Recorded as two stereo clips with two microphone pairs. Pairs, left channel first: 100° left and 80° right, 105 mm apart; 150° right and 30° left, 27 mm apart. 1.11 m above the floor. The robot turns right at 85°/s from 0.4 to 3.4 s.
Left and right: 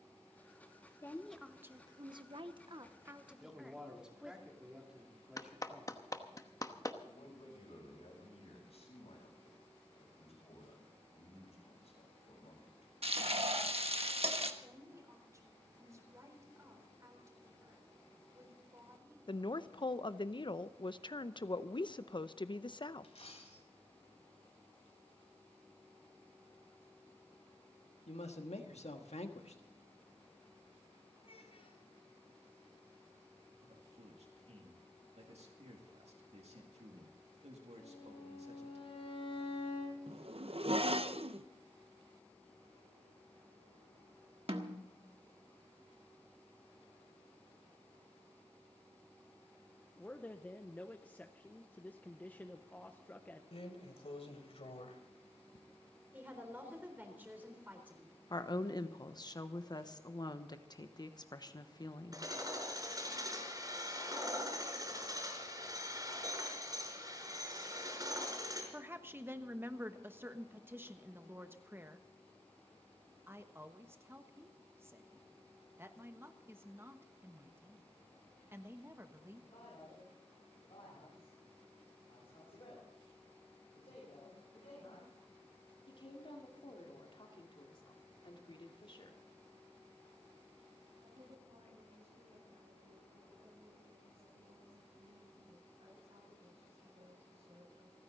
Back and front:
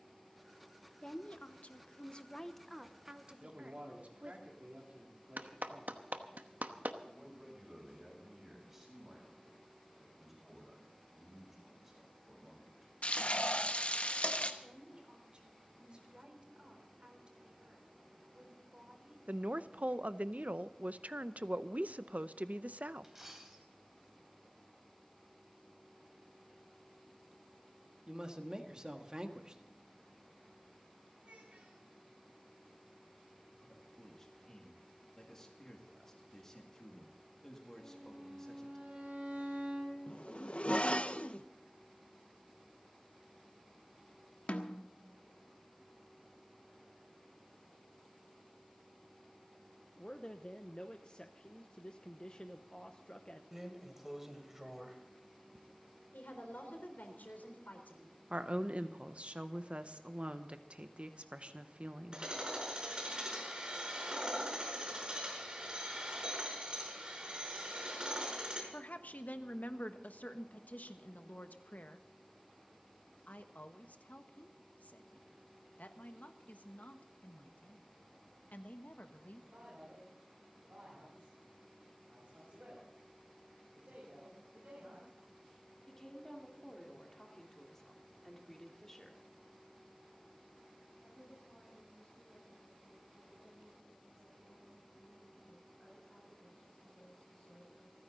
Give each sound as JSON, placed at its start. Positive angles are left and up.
{"t": 1.0, "sound": "a woman speaking", "azimuth_deg": 160, "distance_m": 0.9}
{"t": 3.4, "sound": "a man speaking", "azimuth_deg": 0, "distance_m": 3.5}
{"t": 5.4, "sound": "a clap", "azimuth_deg": 40, "distance_m": 1.0}
{"t": 7.0, "sound": "a man speaking", "azimuth_deg": 110, "distance_m": 6.5}
{"t": 13.0, "sound": "frying", "azimuth_deg": -105, "distance_m": 1.2}
{"t": 14.6, "sound": "a woman speaking", "azimuth_deg": -20, "distance_m": 4.0}
{"t": 19.3, "sound": "a woman speaking", "azimuth_deg": 55, "distance_m": 0.6}
{"t": 23.0, "sound": "a dropped coin", "azimuth_deg": 110, "distance_m": 3.0}
{"t": 28.1, "sound": "a man speaking", "azimuth_deg": 95, "distance_m": 1.4}
{"t": 31.2, "sound": "a child speaking", "azimuth_deg": 70, "distance_m": 6.5}
{"t": 33.6, "sound": "a man speaking", "azimuth_deg": -75, "distance_m": 2.0}
{"t": 37.8, "sound": "a violin", "azimuth_deg": 65, "distance_m": 5.0}
{"t": 40.1, "sound": "a zipper", "azimuth_deg": -100, "distance_m": 0.6}
{"t": 44.5, "sound": "a snare drum", "azimuth_deg": -105, "distance_m": 1.3}
{"t": 50.0, "sound": "a man speaking", "azimuth_deg": 170, "distance_m": 0.8}
{"t": 53.5, "sound": "a drawer", "azimuth_deg": 110, "distance_m": 1.7}
{"t": 56.1, "sound": "a woman speaking", "azimuth_deg": -155, "distance_m": 3.5}
{"t": 58.3, "sound": "a woman speaking", "azimuth_deg": 60, "distance_m": 1.1}
{"t": 62.1, "sound": "hammering", "azimuth_deg": -25, "distance_m": 5.0}
{"t": 68.7, "sound": "a woman speaking", "azimuth_deg": -150, "distance_m": 1.2}
{"t": 73.3, "sound": "a woman speaking", "azimuth_deg": -145, "distance_m": 1.3}
{"t": 79.4, "sound": "a man speaking", "azimuth_deg": 70, "distance_m": 9.5}
{"t": 85.9, "sound": "a woman speaking", "azimuth_deg": 135, "distance_m": 2.0}
{"t": 91.0, "sound": "a woman speaking", "azimuth_deg": -90, "distance_m": 7.0}